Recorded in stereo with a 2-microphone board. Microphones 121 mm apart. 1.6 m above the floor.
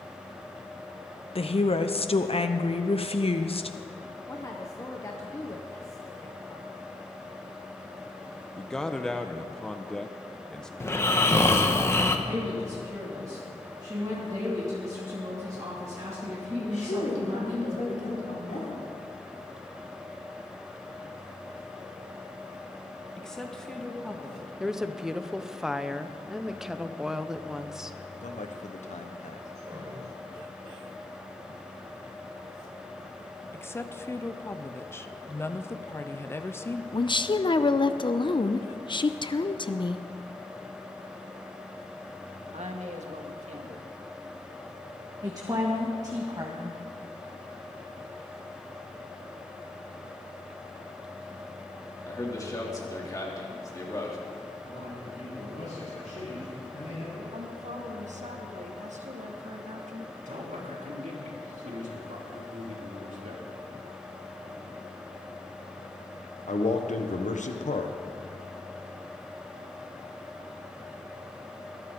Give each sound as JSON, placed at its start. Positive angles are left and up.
{"t": 1.4, "sound": "a woman speaking", "side_deg": 50, "distance_m": 0.8}
{"t": 4.3, "sound": "a woman speaking", "side_deg": 25, "distance_m": 1.0}
{"t": 8.6, "sound": "a man speaking", "side_deg": 5, "distance_m": 0.6}
{"t": 10.8, "sound": "snoring", "side_deg": 20, "distance_m": 1.1}
{"t": 12.3, "sound": "a woman speaking", "side_deg": -30, "distance_m": 2.5}
{"t": 16.6, "sound": "a woman speaking", "side_deg": 90, "distance_m": 5.0}
{"t": 23.2, "sound": "a woman speaking", "side_deg": 5, "distance_m": 1.8}
{"t": 24.6, "sound": "a woman speaking", "side_deg": -5, "distance_m": 0.7}
{"t": 28.2, "sound": "a man speaking", "side_deg": 75, "distance_m": 1.2}
{"t": 29.6, "sound": "a man speaking", "side_deg": -25, "distance_m": 5.0}
{"t": 33.5, "sound": "a woman speaking", "side_deg": 20, "distance_m": 0.7}
{"t": 36.9, "sound": "a woman speaking", "side_deg": 40, "distance_m": 0.6}
{"t": 42.5, "sound": "a woman speaking", "side_deg": -70, "distance_m": 1.6}
{"t": 45.2, "sound": "a woman speaking", "side_deg": -30, "distance_m": 1.4}
{"t": 52.1, "sound": "a man speaking", "side_deg": 30, "distance_m": 3.0}
{"t": 54.6, "sound": "a man speaking", "side_deg": 70, "distance_m": 5.5}
{"t": 57.3, "sound": "a woman speaking", "side_deg": -75, "distance_m": 1.7}
{"t": 60.1, "sound": "a man speaking", "side_deg": -85, "distance_m": 3.0}
{"t": 66.5, "sound": "a man speaking", "side_deg": 85, "distance_m": 1.2}